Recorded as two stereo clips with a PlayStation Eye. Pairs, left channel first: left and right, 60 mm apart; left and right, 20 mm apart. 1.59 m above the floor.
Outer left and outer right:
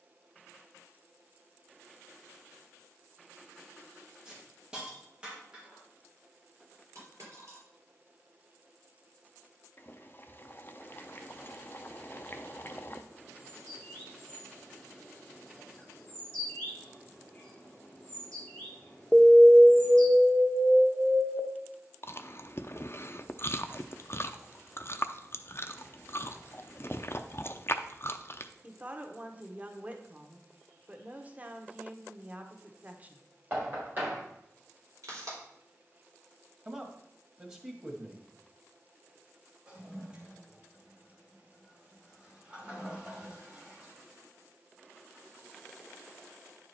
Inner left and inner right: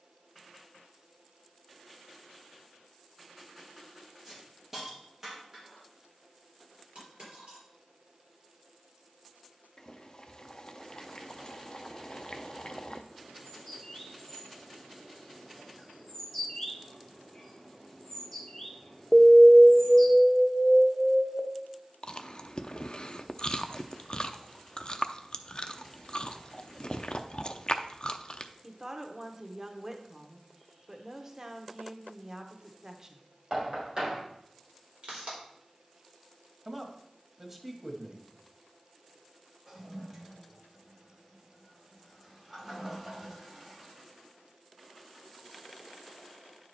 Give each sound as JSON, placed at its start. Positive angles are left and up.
{"t": 4.2, "sound": "a hiss", "side_deg": -15, "distance_m": 2.5}
{"t": 7.0, "sound": "a dropped coin", "side_deg": -55, "distance_m": 4.5}
{"t": 9.8, "sound": "boiling", "side_deg": 35, "distance_m": 0.6}
{"t": 13.1, "sound": "a bird", "side_deg": 15, "distance_m": 2.5}
{"t": 19.1, "sound": "an alarm", "side_deg": -5, "distance_m": 0.8}
{"t": 22.0, "sound": "chewing", "side_deg": 45, "distance_m": 0.5}
{"t": 28.6, "sound": "a woman speaking", "side_deg": -25, "distance_m": 1.0}
{"t": 33.5, "sound": "knocking", "side_deg": -35, "distance_m": 4.5}
{"t": 35.0, "sound": "a pop", "side_deg": -65, "distance_m": 3.5}
{"t": 36.6, "sound": "a man speaking", "side_deg": -25, "distance_m": 1.4}
{"t": 39.7, "sound": "a toilet flushing", "side_deg": -15, "distance_m": 2.0}